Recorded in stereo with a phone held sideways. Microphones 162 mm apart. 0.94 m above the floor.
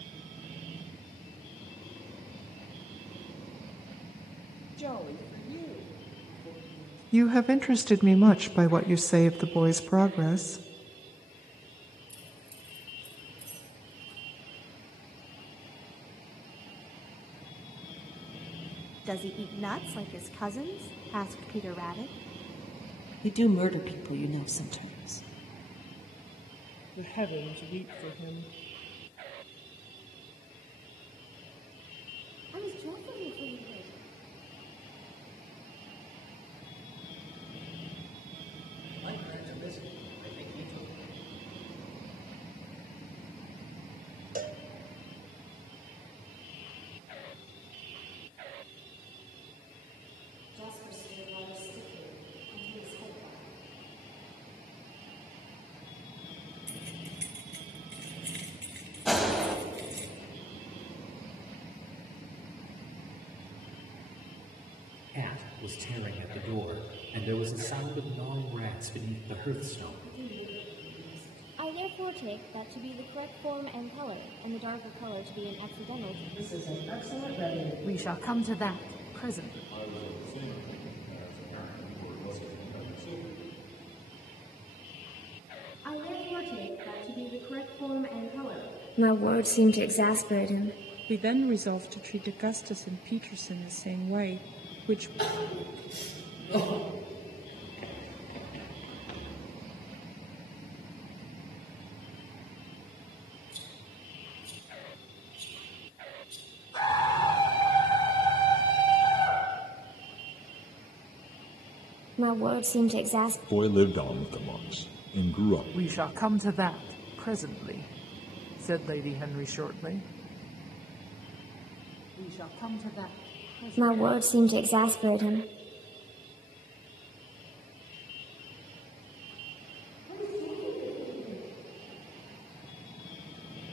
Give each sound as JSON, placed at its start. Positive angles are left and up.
{"t": 4.8, "sound": "a woman speaking", "side_deg": 40, "distance_m": 1.4}
{"t": 7.1, "sound": "a woman speaking", "side_deg": 0, "distance_m": 0.6}
{"t": 12.1, "sound": "keys jangling", "side_deg": 35, "distance_m": 7.0}
{"t": 19.1, "sound": "a woman speaking", "side_deg": 0, "distance_m": 0.8}
{"t": 23.2, "sound": "a woman speaking", "side_deg": 40, "distance_m": 1.1}
{"t": 27.0, "sound": "a woman speaking", "side_deg": 50, "distance_m": 0.9}
{"t": 32.5, "sound": "a woman speaking", "side_deg": -25, "distance_m": 2.0}
{"t": 39.0, "sound": "a man speaking", "side_deg": -85, "distance_m": 6.5}
{"t": 44.4, "sound": "a cowbell", "side_deg": -55, "distance_m": 0.8}
{"t": 50.5, "sound": "a woman speaking", "side_deg": -30, "distance_m": 9.5}
{"t": 56.7, "sound": "keys jangling", "side_deg": -85, "distance_m": 2.5}
{"t": 59.1, "sound": "a gunshot", "side_deg": 0, "distance_m": 3.5}
{"t": 65.1, "sound": "a man speaking", "side_deg": -55, "distance_m": 2.5}
{"t": 70.0, "sound": "a woman speaking", "side_deg": -40, "distance_m": 10.0}
{"t": 71.6, "sound": "a woman speaking", "side_deg": -35, "distance_m": 0.9}
{"t": 76.3, "sound": "a woman speaking", "side_deg": 10, "distance_m": 5.0}
{"t": 77.8, "sound": "a woman speaking", "side_deg": 10, "distance_m": 1.2}
{"t": 79.7, "sound": "a man speaking", "side_deg": 45, "distance_m": 7.5}
{"t": 85.8, "sound": "a woman speaking", "side_deg": 10, "distance_m": 9.5}
{"t": 89.0, "sound": "a woman speaking", "side_deg": 65, "distance_m": 0.9}
{"t": 91.1, "sound": "a woman speaking", "side_deg": -65, "distance_m": 0.7}
{"t": 95.2, "sound": "crying", "side_deg": 75, "distance_m": 4.0}
{"t": 97.5, "sound": "running footsteps", "side_deg": 60, "distance_m": 6.0}
{"t": 103.5, "sound": "a rattle", "side_deg": 55, "distance_m": 5.5}
{"t": 106.7, "sound": "a scream", "side_deg": 25, "distance_m": 4.0}
{"t": 112.2, "sound": "a woman speaking", "side_deg": -35, "distance_m": 0.6}
{"t": 113.5, "sound": "a man speaking", "side_deg": 30, "distance_m": 0.6}
{"t": 115.7, "sound": "a woman speaking", "side_deg": -15, "distance_m": 0.6}
{"t": 122.2, "sound": "a woman speaking", "side_deg": 25, "distance_m": 1.4}
{"t": 123.8, "sound": "a woman speaking", "side_deg": -30, "distance_m": 0.7}
{"t": 130.1, "sound": "a woman speaking", "side_deg": 55, "distance_m": 6.0}